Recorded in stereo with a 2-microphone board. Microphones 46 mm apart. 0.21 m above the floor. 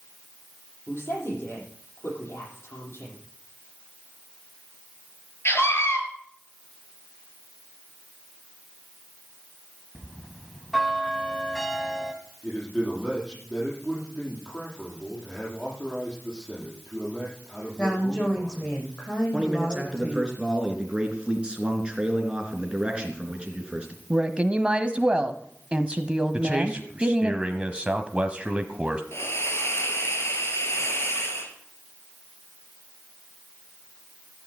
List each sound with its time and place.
0.9 s a woman speaking: 60° left (ahead or behind), 8.5 m
5.5 s a scream: 65° left (ahead or behind), 4 m
9.9 s a bell: 5° left (ahead or behind), 1.6 m
12.4 s a man speaking: 20° left (ahead or behind), 7 m
17.8 s a woman speaking: 20° left (ahead or behind), 8.5 m
19.3 s a man speaking: 20° right (ahead or behind), 3 m
24.1 s a woman speaking: 25° right (ahead or behind), 1.0 m
26.3 s a man speaking: 25° right (ahead or behind), 1.0 m
29.1 s a hiss: 75° left (ahead or behind), 3 m